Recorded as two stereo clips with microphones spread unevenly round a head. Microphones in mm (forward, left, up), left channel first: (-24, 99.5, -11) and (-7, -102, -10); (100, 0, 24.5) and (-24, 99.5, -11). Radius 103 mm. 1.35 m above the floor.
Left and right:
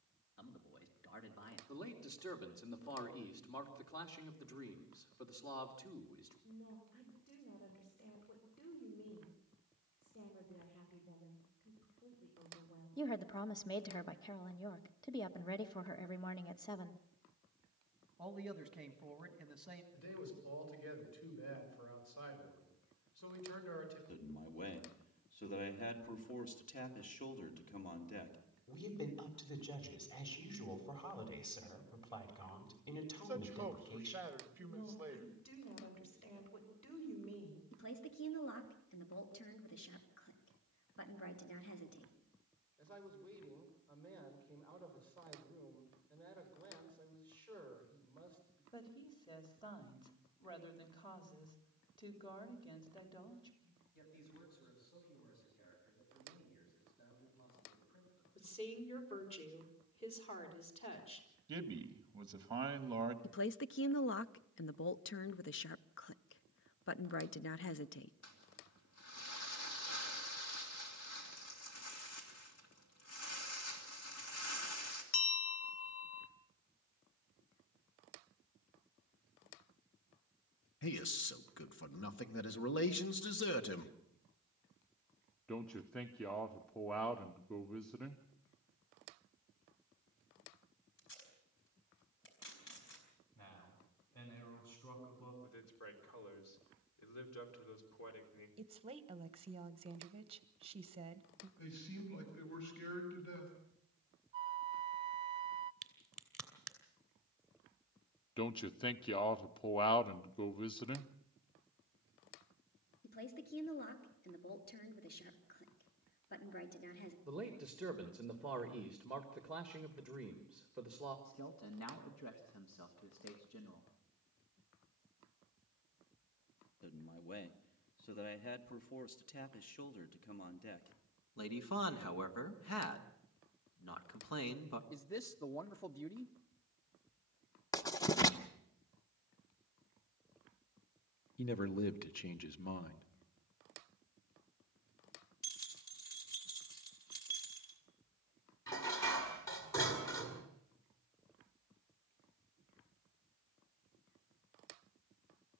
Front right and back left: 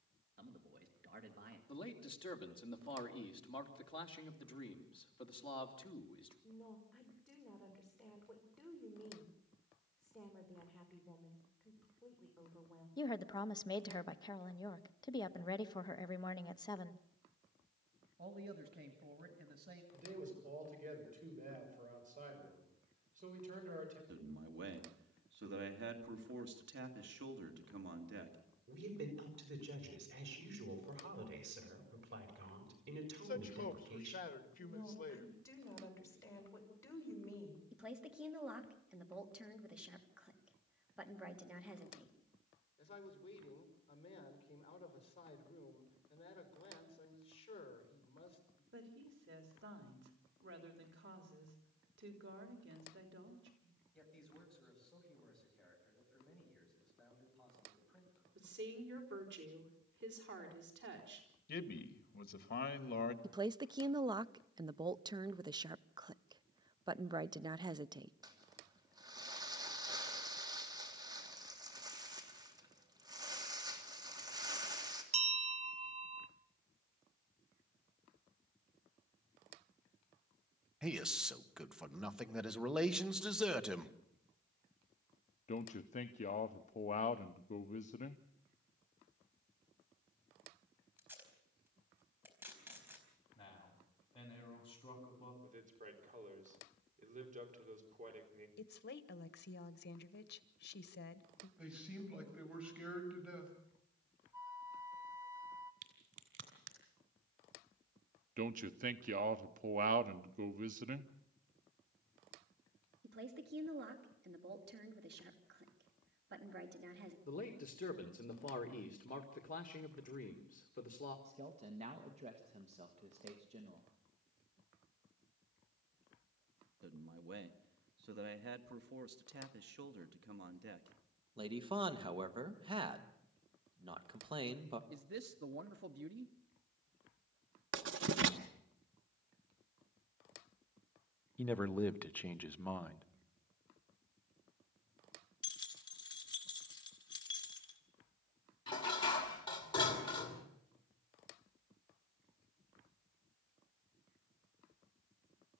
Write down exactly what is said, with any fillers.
Some of the boys darted by it. The late disturbance in the Far East marked the clashing of the dreams. For the Slav, too, is... No, I do not understand. What do you mean? Stammered the unhappy woman, completely overwhelmed. You heard the promise made to her by Caroline York, to be up and ready for her every morning at seven. All the others came forward in the same... The day was altogether too bad for outside work, so we turned our attention in my way, so that I had perforce to tap his shoulder to come on deck. We had been up to the judges as usual for holiday, sir, replied Gaunt, in a tone Such of hopes were shattered a few minutes no, later. I do not understand. What do you mean? He placed the key in the lock, and the bolt turned with a sharp click. Button-Bright did not hesitate. As I was waiting, a man came out of a side room, and at a glance I was sure he must... But he says signs, rather than causes, to guard against idolatry. Yet these works are of so humorous a character that for many years it is found impossible to print them. But seeing your virtue, his heart is touched. Gibby was a fine large... He placed the key in the lock, and the bolt turned with a sharp click. Button-Bright did not hesitate. He is so good for nothing that his relations desert him. Don't you think you ought to pull out and go visiting? Now, an arrow struck above with its bright colors. It lived up to those poetic names. It's late, Alexei Alexandrovich, she said. They seemed like they were scared to death. Don't you think you ought to pull out and go visiting? He placed the key in the lock, and the bolt turned with a sharp click. Button-Bright did not hesitate. The late disturbance in the Far East marked the clashing of the dreams. For the Slav... Skelton now addressed himself to the States General. In my way, so that I had perforce to tap his shoulder to come on deck. Lady Fawn, however, had. Not complain, but... Is this the wonderful beauty? He never lived to change his mind.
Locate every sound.
0.4 s a man speaking: 120° left, 3 m
1.7 s a man speaking: 20° left, 3 m
6.4 s a woman speaking: 45° left, 4 m
13.0 s a woman speaking: 25° left, 1.1 m
18.2 s a man speaking: 170° right, 1.5 m
19.9 s a man speaking: 105° left, 6.5 m
24.1 s a man speaking: 150° left, 2 m
28.7 s a woman speaking: 160° left, 4.5 m
33.1 s a man speaking: 5° right, 1.7 m
34.6 s a woman speaking: 35° left, 6.5 m
37.7 s a woman speaking: 60° left, 3 m
42.8 s a man speaking: 10° left, 5.5 m
48.7 s a woman speaking: 165° left, 3 m
53.9 s a man speaking: 45° left, 10 m
58.4 s a woman speaking: 155° left, 4 m
61.5 s a man speaking: 15° right, 1.6 m
63.2 s a woman speaking: 95° left, 0.6 m
68.2 s crumpling: 75° left, 3 m
75.1 s a bell: 105° left, 0.9 m
80.8 s a man speaking: 60° left, 1.3 m
85.5 s a man speaking: 10° left, 0.8 m
91.0 s tape being pulled: 60° left, 4.5 m
93.3 s a man speaking: 20° left, 7 m
95.4 s a man speaking: 100° left, 3.5 m
98.6 s a woman speaking: 20° right, 1.3 m
101.6 s a man speaking: 55° left, 7 m
104.3 s a flute: 150° right, 0.7 m
105.8 s a crack: straight behind, 2.5 m
108.4 s a man speaking: 160° left, 0.8 m
113.0 s a woman speaking: 140° left, 3 m
117.3 s a man speaking: straight ahead, 1.7 m
121.2 s a man speaking: 95° left, 1.7 m
126.8 s a man speaking: 145° left, 0.9 m
131.4 s a man speaking: 80° left, 1.5 m
134.9 s a man speaking: 170° left, 0.5 m
137.7 s writing: 170° left, 0.7 m
141.4 s a man speaking: 45° left, 0.9 m
145.4 s keys jangling: 20° left, 2.5 m
148.7 s dishes clattering: 20° left, 3 m